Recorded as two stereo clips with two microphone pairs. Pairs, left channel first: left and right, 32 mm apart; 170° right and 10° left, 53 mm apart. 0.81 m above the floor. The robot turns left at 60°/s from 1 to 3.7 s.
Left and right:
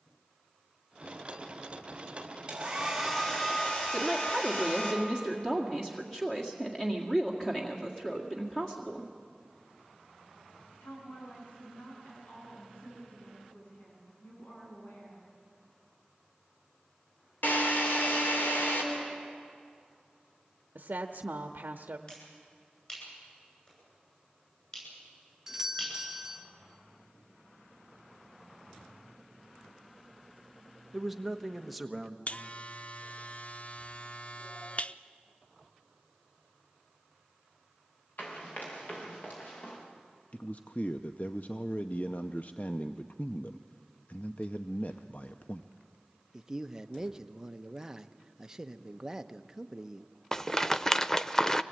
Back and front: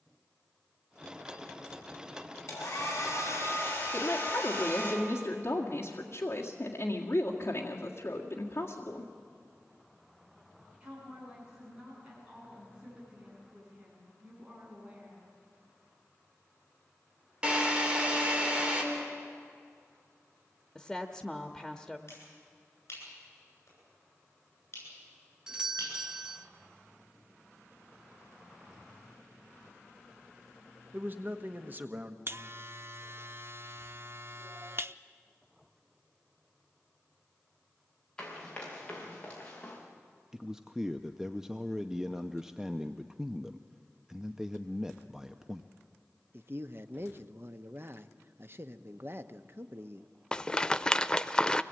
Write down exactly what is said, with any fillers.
It might probably have been Mister Daubny's for choice had any real cutting of the throat been possible. Count Marlanx is not at all sympathetic with him. You are aware. A sad smile passed over. There was nothing in the surroundings. It was clear that there was already an understanding between them, and that they had met by appointment. If you had mentioned wanting a ride, I should have been glad to accompany you.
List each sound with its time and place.
2.5 s a hair dryer: 150° right, 4.5 m; by 4.9 s 135° left, 4.5 m
3.9 s a woman speaking: 155° left, 1.9 m
10.8 s a woman speaking: 75° left, 8.5 m
17.4 s a drill: 80° left, 3 m
20.8 s a woman speaking: 85° right, 1.0 m
22.1 s a finger snap: 150° left, 10 m
25.5 s a doorbell: 50° right, 0.9 m
30.9 s a man speaking: 5° right, 1.2 m
32.3 s a buzzer: 45° left, 0.5 m
38.2 s running footsteps: 115° left, 6.5 m; by 39.8 s 125° left, 5.5 m
40.3 s a man speaking: 85° left, 0.6 m
46.3 s a man speaking: 20° right, 0.8 m
50.3 s a rattle: 135° left, 0.5 m